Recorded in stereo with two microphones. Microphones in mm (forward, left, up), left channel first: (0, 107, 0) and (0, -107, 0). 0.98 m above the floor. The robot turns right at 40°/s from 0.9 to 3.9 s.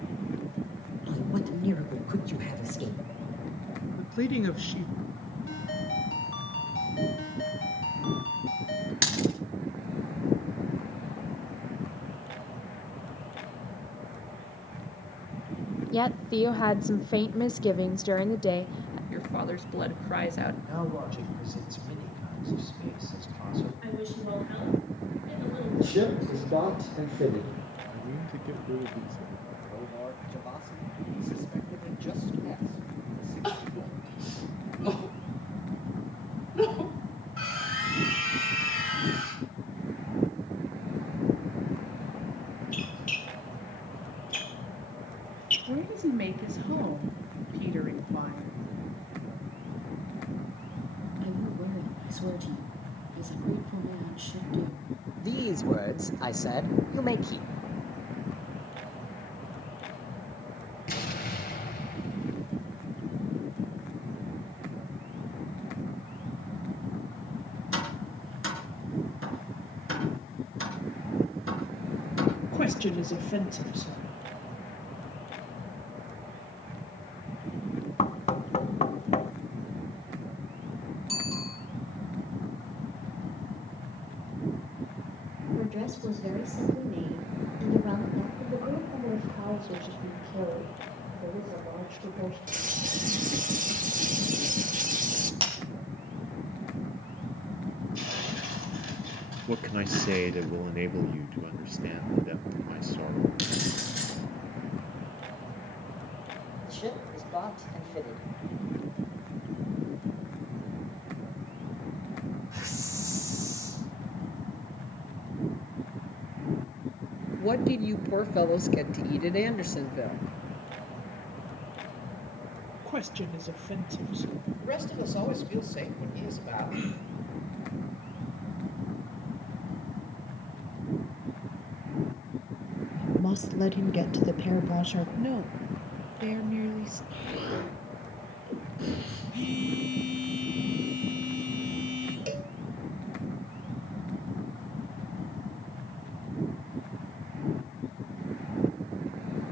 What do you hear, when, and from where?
1.1 s a man speaking: 85° left, 3 m; by 3.0 s 160° left, 3 m
4.0 s a woman speaking: 70° left (ahead or behind), 1.2 m
5.5 s a ringtone: 75° left (ahead or behind), 2.5 m
9.0 s a dropped coin: 75° right (ahead or behind), 2.5 m
15.9 s a woman speaking: 20° left (ahead or behind), 0.6 m
19.1 s a woman speaking: 55° left (ahead or behind), 1.3 m
20.6 s a man speaking: 20° right (ahead or behind), 5.5 m
23.8 s a woman speaking: 80° right, 6 m
25.8 s a man speaking: 60° right (ahead or behind), 3.5 m
27.9 s a man speaking: 70° right (ahead or behind), 0.8 m
29.6 s a man speaking: 10° left (ahead or behind), 5.5 m
33.4 s crying: 5° left (ahead or behind), 7 m
37.4 s a scream: 85° right, 6.5 m
42.7 s a squeak: 40° left (ahead or behind), 1.8 m
45.7 s a woman speaking: 55° right (ahead or behind), 2.0 m
51.2 s a woman speaking: 80° right, 1.7 m
55.2 s a man speaking: 15° left (ahead or behind), 0.7 m
60.9 s an explosion: 45° left (ahead or behind), 3 m
67.7 s tapping: 80° right, 3.5 m
72.3 s a woman speaking: 40° left (ahead or behind), 2.5 m
78.0 s knocking: 30° left (ahead or behind), 0.6 m
81.1 s a bicycle bell: centre (ahead or behind), 7.5 m
85.5 s a woman speaking: 30° right (ahead or behind), 3.5 m
88.4 s a woman speaking: 35° right (ahead or behind), 4.5 m
92.5 s a bird: 40° right (ahead or behind), 1.0 m
95.4 s breaking glass: 25° right (ahead or behind), 4 m
98.0 s tearing paper: 70° right (ahead or behind), 4 m
99.5 s a man speaking: 40° right (ahead or behind), 0.9 m
103.4 s keys jangling: 90° right, 8 m
106.7 s a man speaking: 5° left (ahead or behind), 6.5 m
112.5 s a hiss: 15° right (ahead or behind), 5 m
117.4 s a woman speaking: 45° left (ahead or behind), 1.0 m
122.7 s a woman speaking: 30° right (ahead or behind), 1.4 m
124.6 s a man speaking: 35° left (ahead or behind), 4 m
126.7 s throat clearing: 65° right (ahead or behind), 10 m
132.9 s a woman speaking: 35° left (ahead or behind), 1.1 m
135.2 s a woman speaking: 35° right (ahead or behind), 0.6 m
137.1 s an explosion: 85° right, 9.5 m
139.3 s a phone buzzing: 20° right (ahead or behind), 7.5 m
142.3 s a cowbell: 40° right (ahead or behind), 0.8 m